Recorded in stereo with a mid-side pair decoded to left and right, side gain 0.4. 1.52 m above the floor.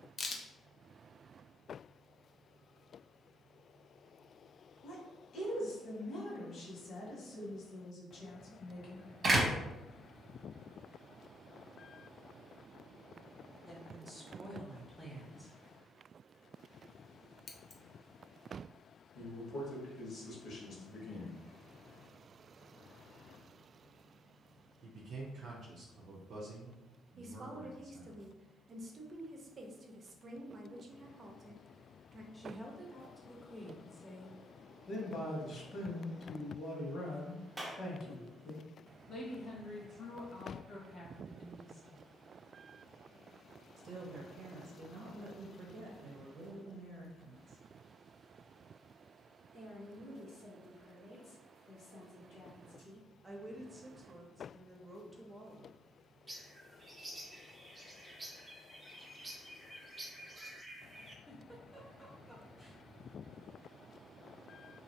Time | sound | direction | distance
0.2 | a crack | 45° left | 0.6 m
4.8 | a woman speaking | 65° left | 1.4 m
9.2 | a door slam | 50° right | 0.8 m
13.7 | a woman speaking | 20° right | 0.8 m
17.5 | scissors | 45° left | 0.6 m
19.1 | a man speaking | 65° left | 1.2 m
24.8 | a man speaking | 70° right | 0.5 m
27.2 | a woman speaking | 50° right | 0.6 m
32.3 | a woman speaking | 15° left | 0.9 m
34.9 | a man speaking | 60° left | 1.3 m
37.6 | a clap | 20° right | 0.7 m
39.1 | a woman speaking | 55° left | 1.2 m
43.8 | a woman speaking | 65° right | 0.7 m
49.5 | a woman speaking | 70° left | 1.4 m
53.2 | a woman speaking | 30° right | 0.8 m
56.3 | a bird | 30° right | 0.6 m
61.3 | a giggle | 10° right | 0.9 m